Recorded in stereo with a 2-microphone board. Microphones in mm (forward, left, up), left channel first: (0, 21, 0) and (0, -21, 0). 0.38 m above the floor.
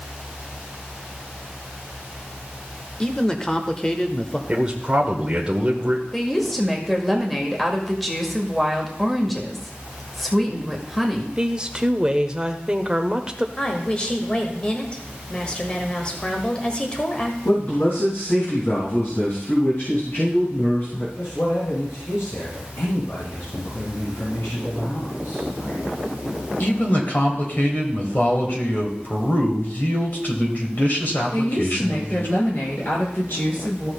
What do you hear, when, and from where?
3.0 s a man speaking: 20° left (ahead or behind), 1.0 m
4.5 s a man speaking: 20° right (ahead or behind), 1.4 m
6.1 s a woman speaking: 5° left (ahead or behind), 1.8 m
11.4 s a woman speaking: 20° right (ahead or behind), 1.0 m
13.6 s a woman speaking: 30° left (ahead or behind), 1.5 m
17.4 s a man speaking: 70° left (ahead or behind), 4.5 m
21.2 s a man speaking: 75° left (ahead or behind), 4.5 m
26.6 s a man speaking: 50° left (ahead or behind), 2.5 m
31.3 s a woman speaking: 65° left (ahead or behind), 5.5 m